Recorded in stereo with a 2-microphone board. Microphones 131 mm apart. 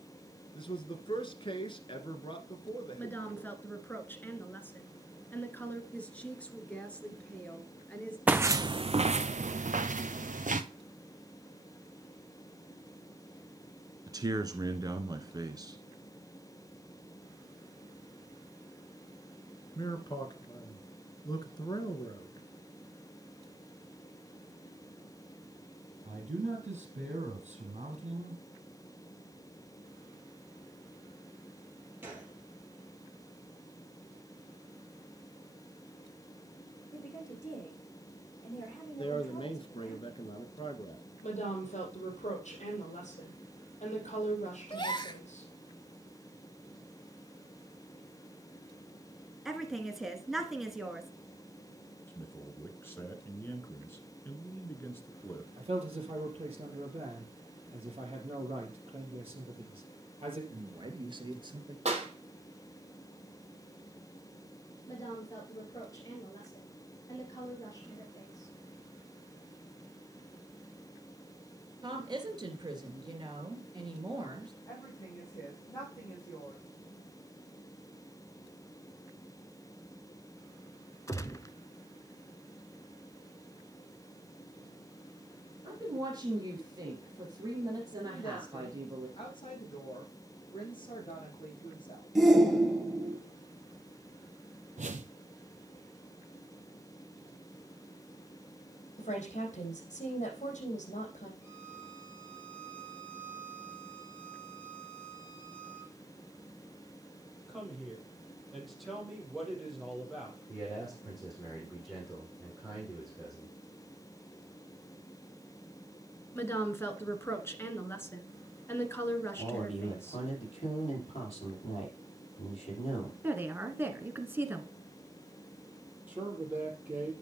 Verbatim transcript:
This was the first case ever brought before the Madame felt the reproach and the lesson, and the color. His cheeks were ghastly pale, and his... Tears ran down my face. Mirror pocket lamp. Look at the railroad. I do not despair of surmounting. They began to dig, and they are having. They are the mainspring of economic progress. Madame felt the reproach and the lesson, and the color rushed to her face. Everything is his. Nothing is yours. Smith Oldwick sat in the entrance and leaned against the cliff. I felt as if I were placed under a ban, as if I had no right to claim their sympathies. As if... Why do you say it's something? Madame felt the reproach and the lesson, and the color rushed to her face. Tom isn't in prison, you know, anymore. Everything is his. Nothing is yours. Watching you think for three minutes and a half, I do believe. Outside the door, grinned sardonically to himself. The French captains, seeing that fortune was not kind. Come here and tell me what it is all about. He had asked Princess Mary to be gentle and kind to his cousin. Madame felt the reproach and the lesson, and the color rushed All to her face. All of you have fun at the coon and possum at night, and you should know. There they are. There, you can see them. Sir, with that gate.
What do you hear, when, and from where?
0.6 s a man speaking: 40° left (ahead or behind), 1.3 m
3.0 s a woman speaking: 15° left (ahead or behind), 1.4 m
5.9 s a woman speaking: 10° left (ahead or behind), 1.7 m
8.3 s footsteps: 10° right (ahead or behind), 0.5 m; by 10.6 s 90° right, 1.3 m
14.1 s a man speaking: 30° right (ahead or behind), 1.2 m
19.8 s a man speaking: 35° left (ahead or behind), 1.3 m
26.1 s a man speaking: 60° right (ahead or behind), 4.5 m
32.0 s a gunshot: 15° right (ahead or behind), 3.5 m
36.9 s a woman speaking: 25° left (ahead or behind), 7 m
39.0 s a man speaking: 40° left (ahead or behind), 1.4 m
41.2 s a woman speaking: 60° left (ahead or behind), 3.5 m
44.7 s a gasp: 35° left (ahead or behind), 0.6 m
49.5 s a woman speaking: centre (ahead or behind), 1.5 m
52.1 s a man speaking: 20° left (ahead or behind), 1.1 m
55.6 s a man speaking: 45° right (ahead or behind), 3.5 m
60.5 s a man speaking: 40° right (ahead or behind), 1.9 m
61.9 s a clap: 55° right (ahead or behind), 3 m
64.9 s a woman speaking: 30° left (ahead or behind), 2 m
71.8 s a woman speaking: 35° right (ahead or behind), 2.5 m
74.7 s a woman speaking: 30° left (ahead or behind), 6.5 m
81.1 s a gunshot: 25° left (ahead or behind), 0.6 m
85.6 s a woman speaking: 30° right (ahead or behind), 3 m
88.1 s a woman speaking: 40° left (ahead or behind), 5 m
92.2 s a shout: centre (ahead or behind), 2 m
94.8 s a whoosh: 70° right (ahead or behind), 0.9 m
99.0 s a woman speaking: 60° left (ahead or behind), 4.5 m
101.4 s a violin: 15° right (ahead or behind), 3.5 m
107.5 s a woman speaking: centre (ahead or behind), 3 m
110.5 s a man speaking: 5° left (ahead or behind), 4.5 m
116.3 s a woman speaking: 20° left (ahead or behind), 1.4 m
119.4 s a man speaking: 50° left (ahead or behind), 4.5 m
123.2 s a woman speaking: 15° right (ahead or behind), 1.1 m
126.1 s a man speaking: 10° right (ahead or behind), 4 m